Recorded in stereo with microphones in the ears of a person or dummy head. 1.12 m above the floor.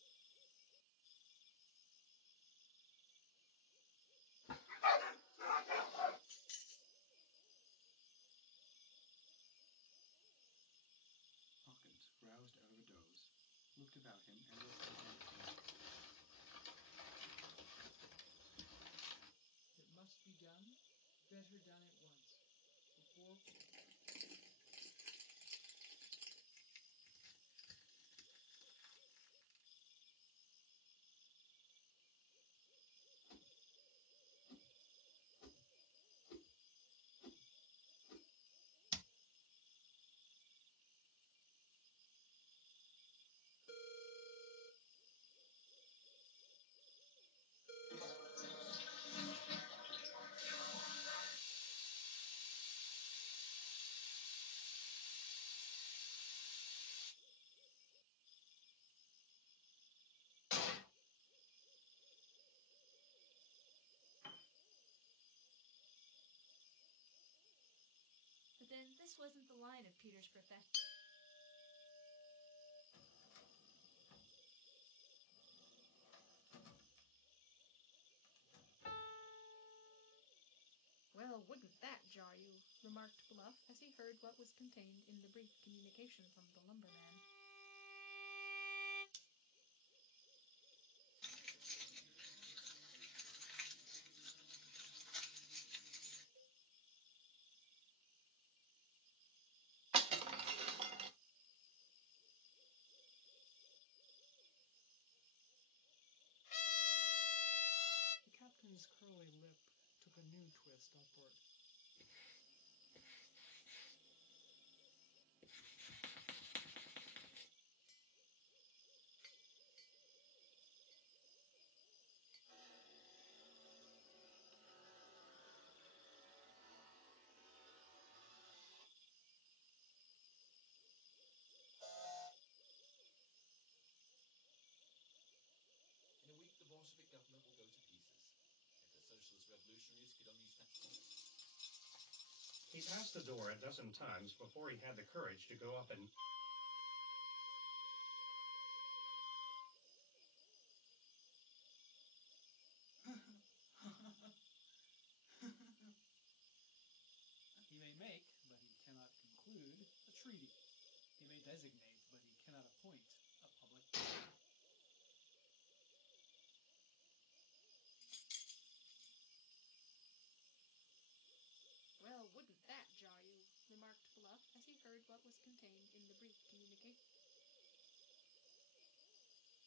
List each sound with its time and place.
4.5 s a dog barking: 65° left (ahead or behind), 1.5 m; by 6.2 s 30° left (ahead or behind), 1.1 m
6.3 s keys jangling: 75° left (ahead or behind), 1.5 m
11.6 s a man speaking: 5° right (ahead or behind), 1.5 m
14.5 s crumpling: 30° left (ahead or behind), 1.8 m
19.8 s a woman speaking: 55° left (ahead or behind), 1.0 m
23.5 s crushing: 15° right (ahead or behind), 0.8 m
26.6 s crushing: 15° left (ahead or behind), 1.6 m
33.3 s a whoosh: 60° left (ahead or behind), 1.3 m
38.9 s hammering: 25° right (ahead or behind), 0.7 m
43.7 s a phone ringing: 70° left (ahead or behind), 1.4 m
47.9 s a toilet flushing: 30° left (ahead or behind), 0.7 m
50.4 s frying: 25° left (ahead or behind), 2 m
60.5 s a gunshot: 65° left (ahead or behind), 1.1 m
64.2 s a piano: 15° left (ahead or behind), 0.7 m
68.6 s a woman speaking: 70° right (ahead or behind), 0.6 m
70.7 s a clink: 35° left (ahead or behind), 1.0 m
72.9 s a drawer: 75° left (ahead or behind), 0.9 m
78.8 s a piano: 40° left (ahead or behind), 1.8 m
81.1 s a woman speaking: 70° left (ahead or behind), 0.6 m
86.9 s a violin: 55° right (ahead or behind), 1.2 m
89.1 s scissors: 35° right (ahead or behind), 1.3 m
91.2 s keys jangling: centre (ahead or behind), 0.9 m
96.3 s a cowbell: 45° right (ahead or behind), 1.1 m
99.9 s breaking glass: 35° right (ahead or behind), 0.7 m
106.5 s a trumpet: 40° left (ahead or behind), 1.0 m
108.3 s a woman speaking: 65° left (ahead or behind), 0.7 m
112.0 s writing: 10° left (ahead or behind), 1.2 m
117.9 s tapping: centre (ahead or behind), 1.6 m
122.5 s a zipper: 40° right (ahead or behind), 1.1 m
131.8 s an alarm: 15° right (ahead or behind), 0.9 m
136.2 s a man speaking: 5° right (ahead or behind), 1.4 m
140.7 s a dropped coin: 25° left (ahead or behind), 0.8 m
142.7 s a man speaking: 20° right (ahead or behind), 1.2 m
146.2 s a flute: 35° left (ahead or behind), 1.1 m
153.0 s laughter: 65° left (ahead or behind), 1.5 m
157.7 s a man speaking: 70° left (ahead or behind), 0.6 m
163.9 s a gunshot: 60° left (ahead or behind), 0.8 m
168.0 s keys jangling: 35° left (ahead or behind), 1.0 m
172.0 s a woman speaking: 65° left (ahead or behind), 0.6 m